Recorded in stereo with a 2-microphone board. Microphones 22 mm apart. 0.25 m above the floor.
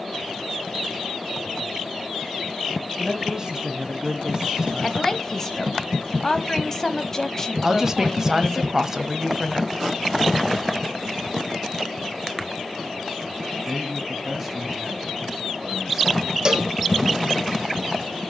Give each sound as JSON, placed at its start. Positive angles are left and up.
{"t": 3.0, "sound": "a man speaking", "side_deg": -30, "distance_m": 1.5}
{"t": 4.8, "sound": "a woman speaking", "side_deg": 25, "distance_m": 1.2}
{"t": 7.6, "sound": "a woman speaking", "side_deg": -20, "distance_m": 1.1}
{"t": 13.7, "sound": "a man speaking", "side_deg": -10, "distance_m": 1.9}
{"t": 16.4, "sound": "a cowbell", "side_deg": -30, "distance_m": 0.5}